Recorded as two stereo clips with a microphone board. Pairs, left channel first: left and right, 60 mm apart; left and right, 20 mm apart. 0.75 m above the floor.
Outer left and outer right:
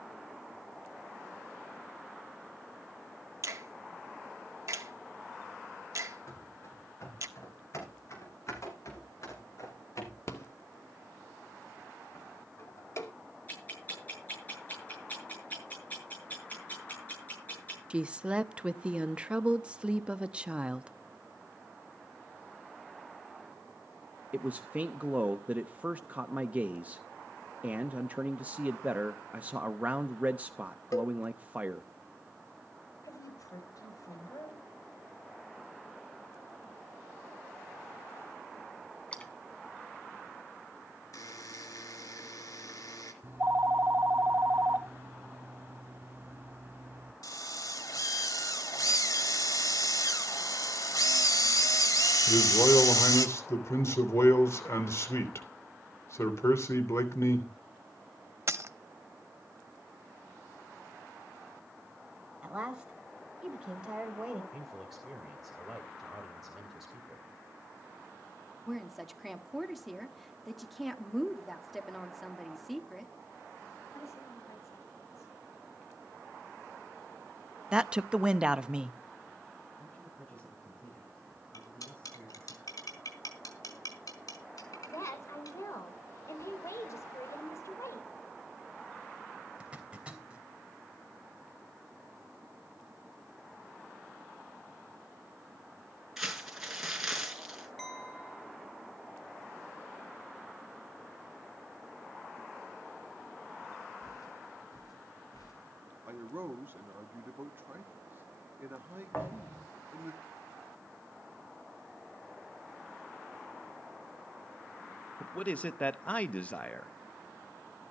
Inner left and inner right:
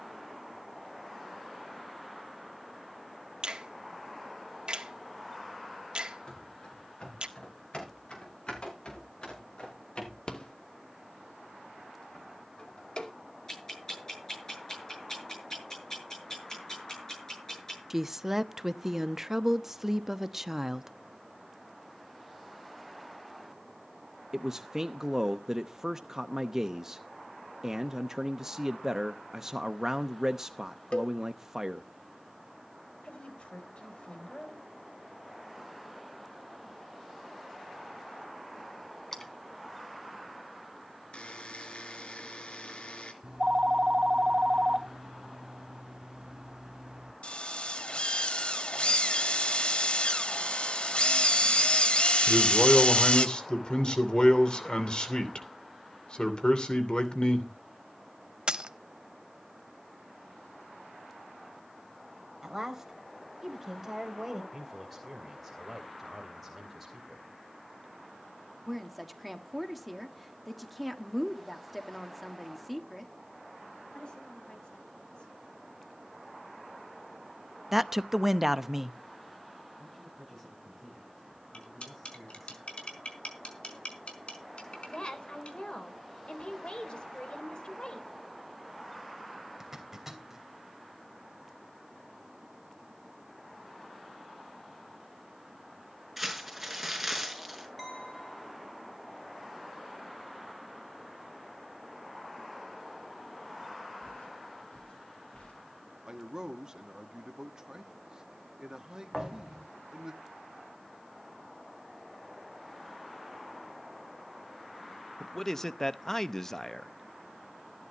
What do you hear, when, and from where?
3.4 s a finger snap: 60° right (ahead or behind), 1.6 m
6.3 s running footsteps: 50° left (ahead or behind), 9.5 m; by 10.2 s 60° left (ahead or behind), 8 m
10.3 s a rattle: 55° left (ahead or behind), 2 m
13.5 s ticking: 30° left (ahead or behind), 8 m
17.9 s a woman speaking: 20° right (ahead or behind), 0.8 m
24.3 s a man speaking: 25° right (ahead or behind), 0.8 m
30.9 s a cowbell: 65° left (ahead or behind), 1.6 m
33.0 s a woman speaking: 80° left, 3.5 m
39.1 s a splash: 20° left (ahead or behind), 3 m
41.1 s a buzzer: 75° left (ahead or behind), 3.5 m
43.2 s a phone ringing: 40° right (ahead or behind), 1.2 m
47.2 s a drill: 85° left, 1.8 m
52.3 s a man speaking: 55° left (ahead or behind), 3 m
58.5 s a dropped coin: 50° right (ahead or behind), 0.7 m
62.4 s a woman speaking: 15° right (ahead or behind), 3.5 m
64.5 s a man speaking: 5° right (ahead or behind), 2.5 m
68.7 s a woman speaking: centre (ahead or behind), 1.7 m
73.9 s a woman speaking: 55° left (ahead or behind), 5.5 m
77.7 s a man speaking: 15° right (ahead or behind), 0.7 m
79.8 s a man speaking: 25° left (ahead or behind), 10 m
81.5 s cutlery clinking: 80° left, 4.5 m
84.8 s a woman speaking: 55° left (ahead or behind), 3.5 m
89.6 s a zipper: 20° right (ahead or behind), 3 m
96.2 s crumpling: 5° right (ahead or behind), 6 m
97.8 s a clink: 5° left (ahead or behind), 5.5 m
104.0 s footsteps: 85° left, 6.5 m
106.0 s a man speaking: 40° right (ahead or behind), 1.4 m
109.1 s a thud: 35° left (ahead or behind), 4.5 m
115.2 s a man speaking: 25° left (ahead or behind), 0.6 m